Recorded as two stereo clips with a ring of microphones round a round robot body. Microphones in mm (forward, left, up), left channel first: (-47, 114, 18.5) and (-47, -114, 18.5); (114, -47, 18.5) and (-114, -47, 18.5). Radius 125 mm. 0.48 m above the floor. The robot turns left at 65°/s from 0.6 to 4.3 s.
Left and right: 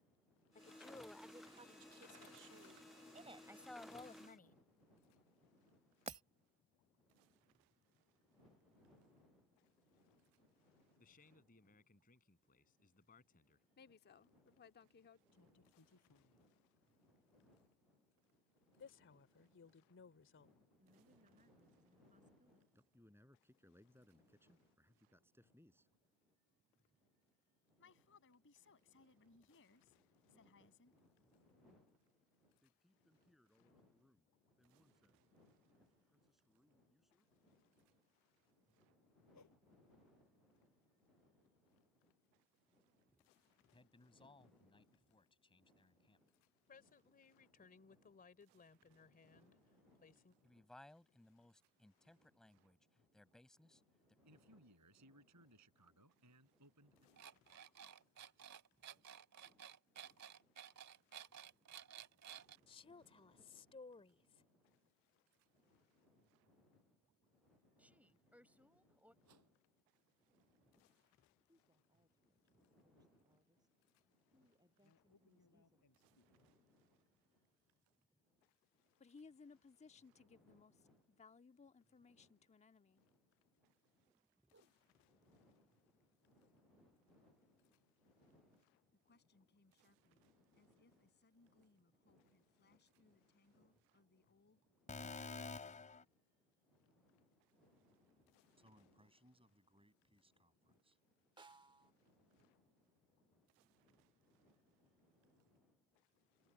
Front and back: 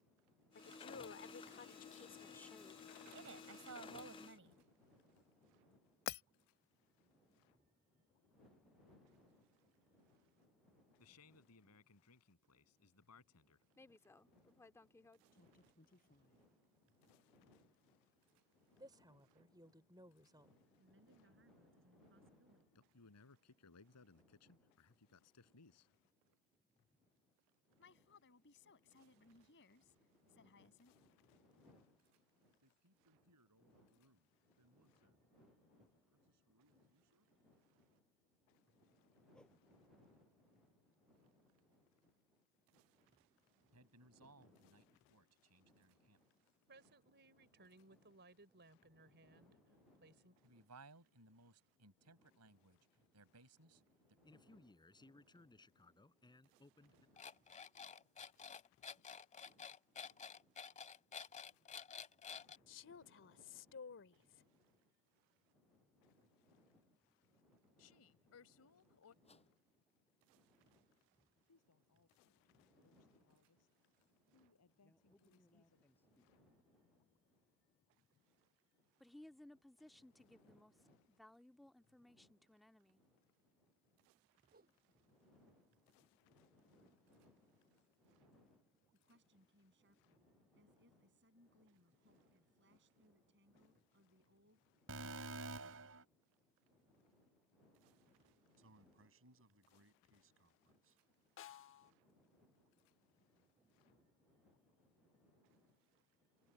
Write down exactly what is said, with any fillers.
Like a jewel, every cottage casement showed. In it, I saw a roll of money. The shame of the American drinking place is the bartender. Maybe so, replied Don Quixote. Chapter twenty-four. This, however, yielded no result. Mending the harbor is an impossibility. Don't you ever kick your legs out in the kitchen? Or have you got stiff knees? My father will be so excited when he hears, said Hyacinth. They keep them here all over the room. Then one said, Princess Marie, you sir? It had been resolved the night before to change their encampment. Presently, returning with the lighted lamp in her hand, placing... He reviled in the most intemperate language their baseness. Their... In a few years, he returned to Chicago and opened... She'll tell us stories. She, Ursule, or... But he is in a position to give the most valuable information to an enemy. The question came sharply, as if a sudden gleam of hope had flashed through the tangle of the old... Some impressions of the Great Peace Conference.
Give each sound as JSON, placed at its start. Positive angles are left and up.
{"t": 0.6, "sound": "a woman speaking", "azimuth_deg": 35}
{"t": 3.1, "sound": "a woman speaking", "azimuth_deg": -145}
{"t": 6.1, "sound": "breaking glass", "azimuth_deg": -25}
{"t": 11.0, "sound": "a man speaking", "azimuth_deg": 30}
{"t": 13.8, "sound": "a woman speaking", "azimuth_deg": 75}
{"t": 15.3, "sound": "a woman speaking", "azimuth_deg": 60}
{"t": 18.8, "sound": "a woman speaking", "azimuth_deg": 110}
{"t": 20.8, "sound": "a woman speaking", "azimuth_deg": -145}
{"t": 22.8, "sound": "a man speaking", "azimuth_deg": -10}
{"t": 27.8, "sound": "a woman speaking", "azimuth_deg": 45}
{"t": 32.6, "sound": "a man speaking", "azimuth_deg": 180}
{"t": 39.3, "sound": "a whoosh", "azimuth_deg": 85}
{"t": 43.7, "sound": "a man speaking", "azimuth_deg": 155}
{"t": 46.7, "sound": "a woman speaking", "azimuth_deg": 140}
{"t": 50.4, "sound": "a man speaking", "azimuth_deg": 180}
{"t": 54.2, "sound": "a man speaking", "azimuth_deg": -70}
{"t": 57.2, "sound": "an alarm clock", "azimuth_deg": -60}
{"t": 62.7, "sound": "a woman speaking", "azimuth_deg": 25}
{"t": 67.8, "sound": "a woman speaking", "azimuth_deg": -5}
{"t": 69.2, "sound": "a whoosh", "azimuth_deg": -65}
{"t": 71.5, "sound": "a woman speaking", "azimuth_deg": -15}
{"t": 74.8, "sound": "a man speaking", "azimuth_deg": 85}
{"t": 79.0, "sound": "a woman speaking", "azimuth_deg": 90}
{"t": 84.5, "sound": "a whoosh", "azimuth_deg": -130}
{"t": 88.9, "sound": "a woman speaking", "azimuth_deg": 135}
{"t": 94.9, "sound": "an alarm", "azimuth_deg": 145}
{"t": 98.6, "sound": "a man speaking", "azimuth_deg": -155}
{"t": 101.4, "sound": "a snare drum", "azimuth_deg": -20}